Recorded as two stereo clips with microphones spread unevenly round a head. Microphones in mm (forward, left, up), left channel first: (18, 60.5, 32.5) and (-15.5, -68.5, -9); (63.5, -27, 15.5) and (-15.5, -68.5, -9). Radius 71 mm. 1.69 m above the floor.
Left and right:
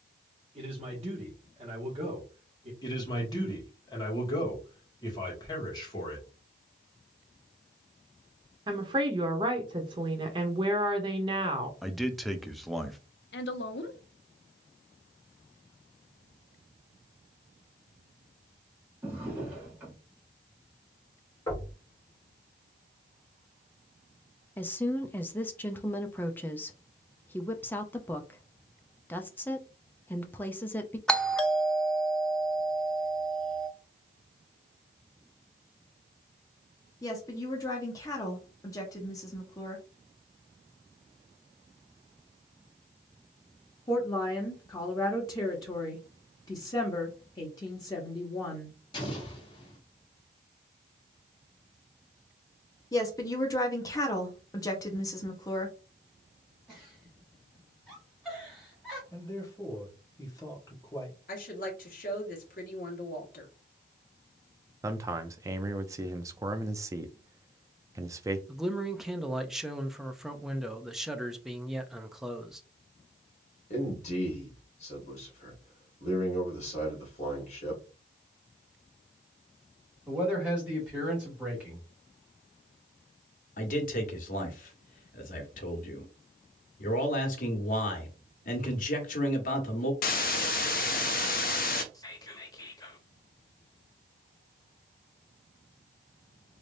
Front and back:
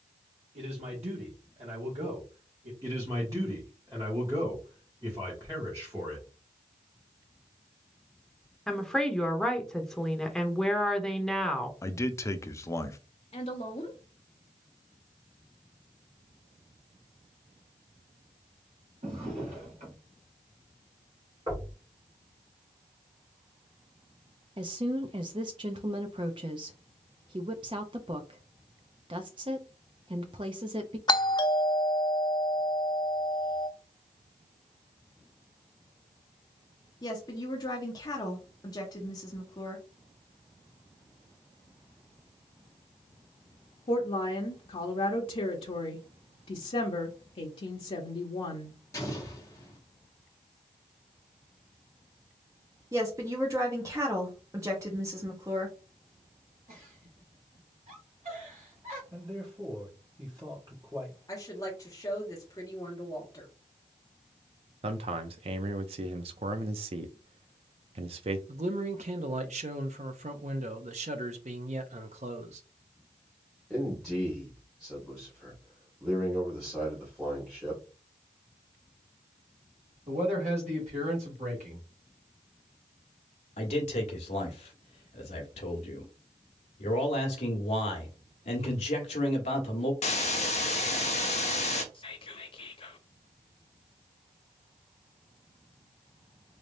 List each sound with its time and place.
0.6 s a man speaking: 170° right, 1.6 m
2.8 s a man speaking: 135° left, 2 m
8.7 s a woman speaking: 40° right, 0.8 m
11.8 s a man speaking: straight ahead, 0.5 m
13.3 s a woman speaking: 80° left, 0.8 m
19.0 s a drawer: 170° left, 2 m
21.5 s knocking: 140° left, 2.5 m
24.6 s a woman speaking: 145° left, 0.6 m
31.1 s a doorbell: 15° right, 0.6 m
37.0 s a woman speaking: 30° left, 0.8 m
43.9 s a woman speaking: 10° left, 0.8 m
48.9 s an explosion: 60° left, 1.5 m
52.9 s a woman speaking: 135° left, 1.0 m
56.7 s a giggle: 160° left, 2 m
59.1 s a man speaking: 140° left, 1.6 m
61.3 s a woman speaking: 90° left, 1.5 m
64.8 s a man speaking: 170° right, 0.5 m
68.5 s a man speaking: 165° left, 0.6 m
73.7 s a man speaking: 115° left, 2.5 m
80.1 s a man speaking: 170° left, 2.5 m
83.6 s a man speaking: 45° left, 1.3 m
90.0 s a hiss: 50° left, 0.6 m
91.9 s whispering: 10° left, 1.1 m